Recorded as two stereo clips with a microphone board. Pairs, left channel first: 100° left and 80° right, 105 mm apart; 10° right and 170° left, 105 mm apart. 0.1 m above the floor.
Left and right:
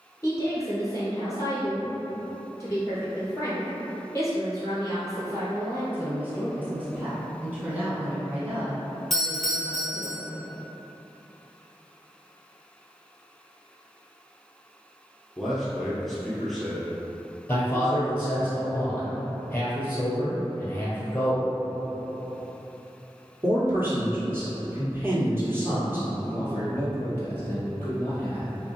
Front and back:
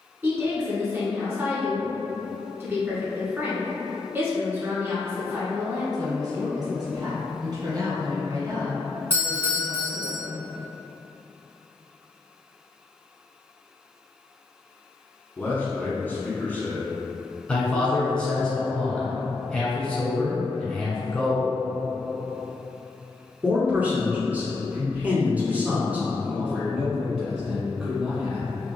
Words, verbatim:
He digs in the same house I do. To be perfectly frank, his rooms are on the opposite side of the landing. So it was your Christmas cat who turned out when you wake up. Last night, the speaker said, "Thy Father that sets upon half of silver and half of gold." Four personages, companions or sons, who offered no protest and could not have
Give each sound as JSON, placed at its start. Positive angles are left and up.
{"t": 0.2, "sound": "a woman speaking", "azimuth_deg": 120, "distance_m": 1.5}
{"t": 5.9, "sound": "a woman speaking", "azimuth_deg": -155, "distance_m": 1.8}
{"t": 9.1, "sound": "a doorbell", "azimuth_deg": -175, "distance_m": 1.5}
{"t": 15.4, "sound": "a man speaking", "azimuth_deg": 15, "distance_m": 1.2}
{"t": 17.5, "sound": "a man speaking", "azimuth_deg": 65, "distance_m": 1.2}
{"t": 23.4, "sound": "a man speaking", "azimuth_deg": -125, "distance_m": 1.4}
{"t": 26.2, "sound": "a man speaking", "azimuth_deg": 105, "distance_m": 1.7}